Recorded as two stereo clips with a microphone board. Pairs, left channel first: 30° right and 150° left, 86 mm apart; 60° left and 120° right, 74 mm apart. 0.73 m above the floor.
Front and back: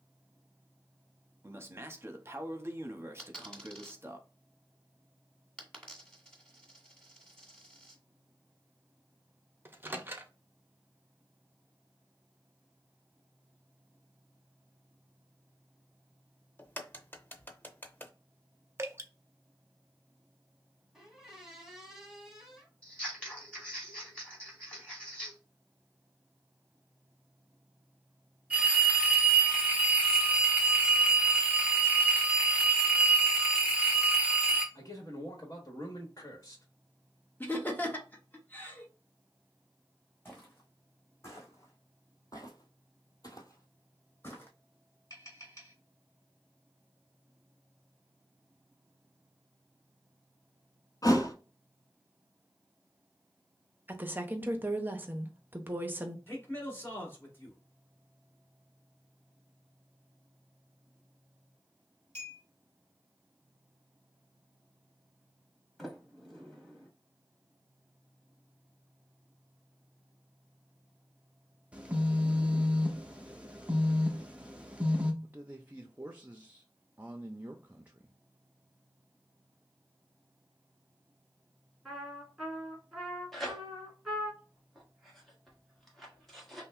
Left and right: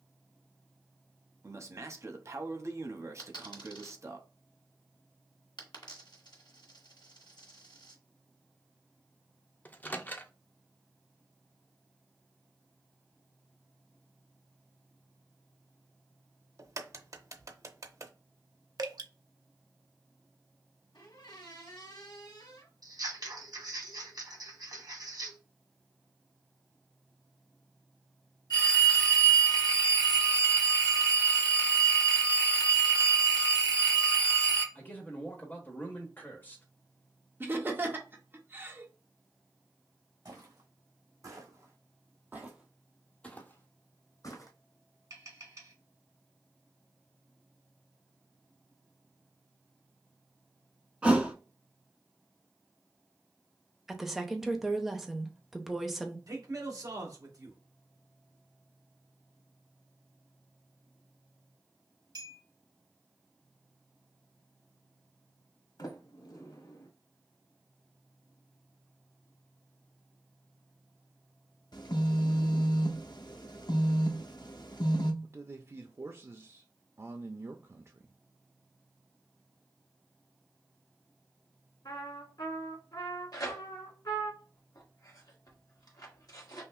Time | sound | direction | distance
1.4 | a man speaking | 155° right | 0.8 m
3.2 | a dropped coin | 50° left | 2 m
9.7 | a microwave | 105° left | 0.5 m
16.6 | a crack | 90° right | 0.6 m
18.8 | dripping | 150° right | 0.6 m
20.9 | a squeak | 65° left | 1.4 m
22.8 | scissors | 105° right | 2.5 m
28.5 | a phone ringing | 80° left | 1.2 m
34.8 | a man speaking | 5° left | 1.2 m
37.4 | laughter | 80° right | 1.0 m
40.2 | footsteps | 95° right | 2.5 m
45.1 | tapping | 75° right | 2.5 m
51.0 | a thud | 50° right | 0.9 m
53.9 | a woman speaking | 160° left | 0.7 m
56.3 | a man speaking | 90° right | 1.9 m
62.1 | a clink | 90° right | 3 m
65.8 | a sliding door | 55° left | 1.3 m
71.7 | a phone buzzing | 75° left | 0.7 m
75.2 | a man speaking | 145° right | 0.5 m
81.8 | a trumpet | 65° left | 1.5 m
83.3 | tearing paper | 55° left | 1.3 m